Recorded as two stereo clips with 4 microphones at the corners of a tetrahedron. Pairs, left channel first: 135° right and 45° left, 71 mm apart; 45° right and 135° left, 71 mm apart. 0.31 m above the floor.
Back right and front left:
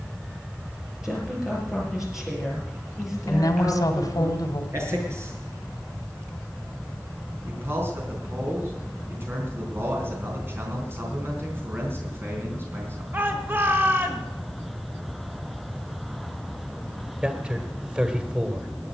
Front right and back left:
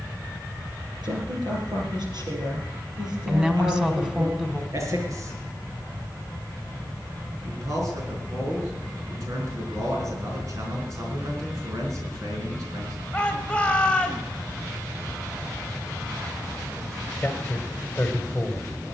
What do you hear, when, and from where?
1.0 s a woman speaking: 130° left, 5.5 m
3.3 s a woman speaking: 145° right, 1.8 m
4.7 s a man speaking: 95° left, 5 m
7.5 s a man speaking: 100° left, 4 m
13.1 s a shout: 15° left, 1.1 m
17.2 s a man speaking: 15° right, 1.6 m